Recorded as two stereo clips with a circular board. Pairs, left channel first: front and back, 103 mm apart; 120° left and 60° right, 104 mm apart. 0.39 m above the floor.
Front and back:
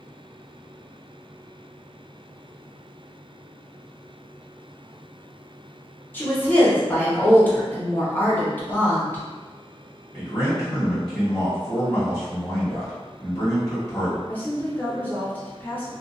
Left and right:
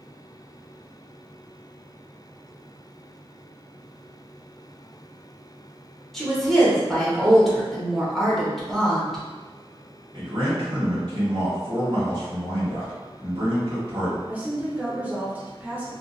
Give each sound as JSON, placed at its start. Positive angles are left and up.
{"t": 6.1, "sound": "a woman speaking", "azimuth_deg": 35, "distance_m": 0.8}
{"t": 10.1, "sound": "a man speaking", "azimuth_deg": -75, "distance_m": 1.4}
{"t": 14.3, "sound": "a woman speaking", "azimuth_deg": -25, "distance_m": 0.8}